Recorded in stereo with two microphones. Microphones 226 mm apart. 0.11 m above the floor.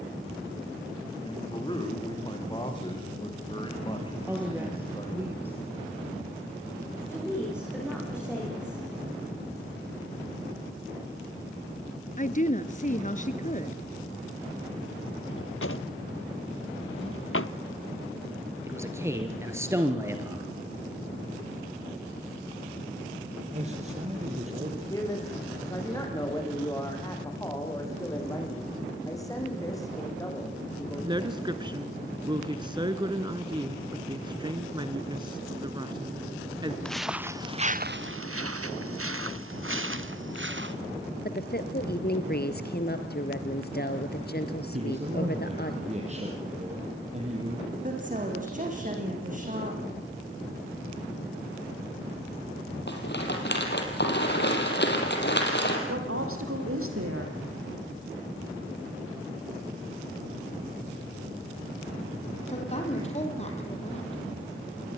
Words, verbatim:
Peru, my bosses was very much. Oh, yeah. Denise, but not Mercedes. I do not see how she could. It was a cave and a stone lay upon it. Dear Missus I do not know whether you are at the hall or still in writing. I send this in double. No description will give so good an idea of the extreme minuteness of the writing as But the fitful evening breeze came up through Redmond's Dell with a gentle sweep over the odd. The bookseller was just shutting up the shop. What obstacle is there? The governor told that to the lad.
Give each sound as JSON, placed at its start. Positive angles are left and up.
{"t": 1.2, "sound": "a man speaking", "side_deg": 20, "distance_m": 6.5}
{"t": 4.2, "sound": "a woman speaking", "side_deg": -10, "distance_m": 2.5}
{"t": 7.1, "sound": "a woman speaking", "side_deg": -5, "distance_m": 9.5}
{"t": 12.2, "sound": "a woman speaking", "side_deg": 35, "distance_m": 1.4}
{"t": 15.3, "sound": "a drawer", "side_deg": 70, "distance_m": 0.7}
{"t": 18.7, "sound": "a man speaking", "side_deg": -10, "distance_m": 2.5}
{"t": 23.5, "sound": "a man speaking", "side_deg": -30, "distance_m": 3.0}
{"t": 24.9, "sound": "a man speaking", "side_deg": 15, "distance_m": 6.5}
{"t": 31.0, "sound": "a woman speaking", "side_deg": -20, "distance_m": 1.3}
{"t": 36.9, "sound": "footsteps", "side_deg": 5, "distance_m": 1.1}
{"t": 41.2, "sound": "a woman speaking", "side_deg": 45, "distance_m": 2.0}
{"t": 44.7, "sound": "a man speaking", "side_deg": -30, "distance_m": 4.0}
{"t": 47.7, "sound": "a woman speaking", "side_deg": -35, "distance_m": 6.5}
{"t": 52.9, "sound": "a rattle", "side_deg": 50, "distance_m": 4.0}
{"t": 55.9, "sound": "a woman speaking", "side_deg": -70, "distance_m": 5.0}
{"t": 62.5, "sound": "a woman speaking", "side_deg": 30, "distance_m": 5.0}